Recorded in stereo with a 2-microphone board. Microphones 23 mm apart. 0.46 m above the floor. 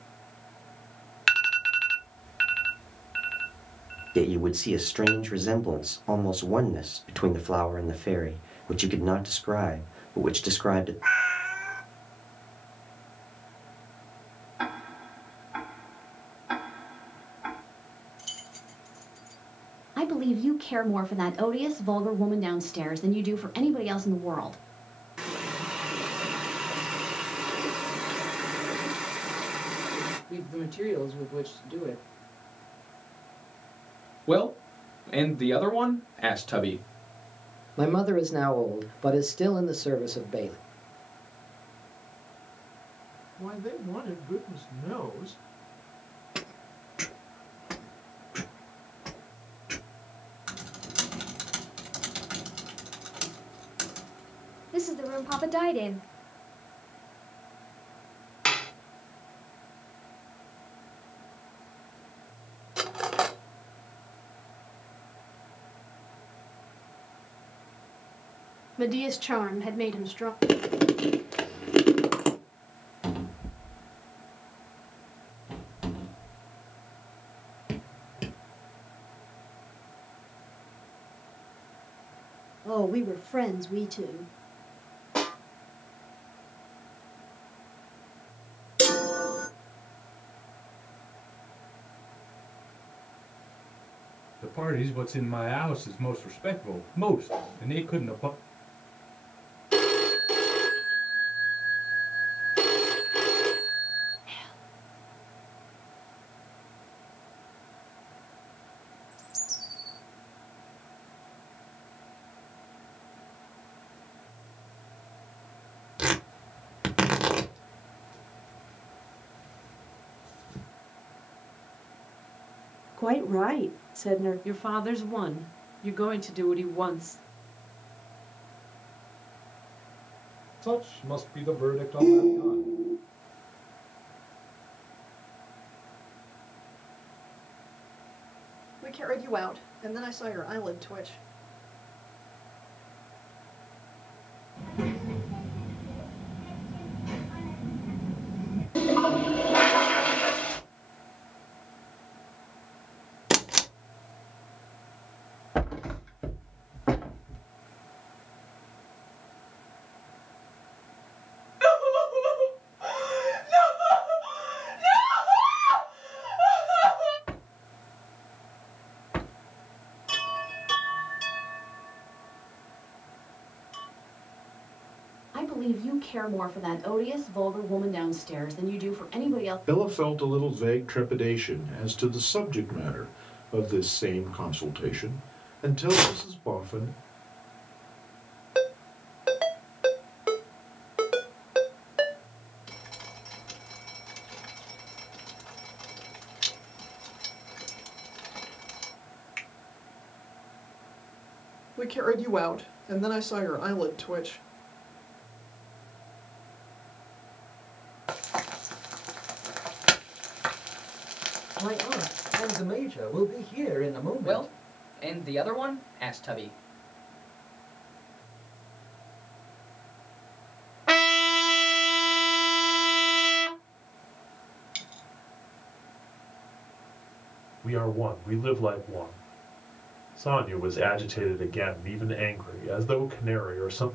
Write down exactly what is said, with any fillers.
Yet you would see a strange resemblance, almost oneness, between the flower and the fairy, which you could not describe, but which described it. I believe you care more for that odious, vulgar woman downstairs than you do for anybody else in the world. We have the materials with which to do it. Well, and the other one? Asked Tubby. My mother is now old, but is still in the service of Bailey. Why they wanted, goodness knows. This is the room Papa died in. Medea's charm had made him strong. Oh, we were friends, we two. The parties what's in my house is most respectable, most, and they couldn't have... Quite right, said Nurse. Your father's won. You're going to do what he wants. Such must be the verdict on that gun. We carried you out, and then I saw your eyelid twitch. I believe you care more for that odious, vulgar woman downstairs than you do for anybody else. Bella felt a little vague trepidation as to the subject matter of this same consultation until Missus Boffin We carried you out, and then I saw your eyelid twitch. My aunt and the Major will be here in a moment. Well, and the other one? Asked Tubby. We are one. We live like one. Sonia was agitated again, even angry, as though a canary or something.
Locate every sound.
1.3 s an alarm: 10° left (ahead or behind), 0.7 m
4.2 s a man speaking: 35° right (ahead or behind), 0.8 m
11.0 s a cat meowing: 30° right (ahead or behind), 0.8 m
14.6 s ticking: 25° right (ahead or behind), 1.2 m
18.2 s keys jangling: centre (ahead or behind), 2 m
20.0 s a woman speaking: 25° right (ahead or behind), 0.9 m
25.2 s a running tap: 25° right (ahead or behind), 1.0 m
30.3 s a woman speaking: 5° right (ahead or behind), 2 m
34.3 s a man speaking: 10° left (ahead or behind), 0.7 m
37.8 s a man speaking: 20° right (ahead or behind), 0.7 m
43.4 s a man speaking: 5° right (ahead or behind), 3 m
46.4 s footsteps: 35° right (ahead or behind), 0.5 m; by 49.9 s centre (ahead or behind), 2.5 m
50.5 s typing on a keyboard: 30° right (ahead or behind), 1.5 m
54.7 s a woman speaking: 10° right (ahead or behind), 0.7 m
58.5 s dishes clattering: 35° left (ahead or behind), 0.6 m
62.8 s cutlery clinking: 25° right (ahead or behind), 0.5 m
68.8 s a woman speaking: 10° right (ahead or behind), 1.0 m
70.4 s chewing: 35° left (ahead or behind), 0.7 m
73.0 s a cupboard door: 25° right (ahead or behind), 1.1 m
77.7 s dripping: 25° right (ahead or behind), 1.8 m
82.7 s a woman speaking: 10° left (ahead or behind), 0.7 m
85.2 s a snare drum: 35° left (ahead or behind), 1.7 m
88.8 s a chime: 50° left (ahead or behind), 2 m
94.4 s a man speaking: 45° left (ahead or behind), 2.5 m
97.3 s a whoosh: 30° left (ahead or behind), 2.5 m
99.7 s a phone ringing: 35° left (ahead or behind), 0.9 m
104.3 s whispering: 25° left (ahead or behind), 0.9 m
109.1 s a bird: 15° right (ahead or behind), 1.8 m
116.0 s tearing paper: 35° right (ahead or behind), 0.8 m
123.0 s a woman speaking: 20° left (ahead or behind), 0.8 m
124.5 s a woman speaking: 10° left (ahead or behind), 0.8 m
130.6 s a man speaking: 5° right (ahead or behind), 1.2 m
132.0 s a shout: 35° right (ahead or behind), 1.1 m
138.8 s a woman speaking: 25° right (ahead or behind), 1.0 m
144.6 s a child speaking: 15° right (ahead or behind), 2.5 m
148.8 s a toilet flushing: 60° left (ahead or behind), 0.6 m
153.3 s a camera shutter: 15° right (ahead or behind), 0.5 m
155.6 s a thud: 15° left (ahead or behind), 1.3 m
161.6 s a scream: 15° right (ahead or behind), 2.5 m
167.3 s a drawer: 50° left (ahead or behind), 0.7 m
170.1 s a chime: 20° left (ahead or behind), 2.0 m
175.3 s a woman speaking: centre (ahead or behind), 3 m
179.7 s a man speaking: 50° right (ahead or behind), 1.6 m
185.9 s a whoosh: 35° right (ahead or behind), 0.7 m
188.6 s a ringtone: 45° right (ahead or behind), 0.7 m
192.7 s dripping: 25° left (ahead or behind), 2.5 m
199.4 s a finger snap: 30° left (ahead or behind), 1.4 m
201.8 s a woman speaking: 20° left (ahead or behind), 1.0 m
208.1 s frying: 40° right (ahead or behind), 0.8 m
211.6 s a man speaking: 40° left (ahead or behind), 1.8 m
214.2 s a man speaking: 5° left (ahead or behind), 1.7 m
220.9 s a trumpet: 5° right (ahead or behind), 1.1 m
224.8 s a dropped coin: 50° right (ahead or behind), 1.2 m
227.6 s a man speaking: 40° left (ahead or behind), 1.4 m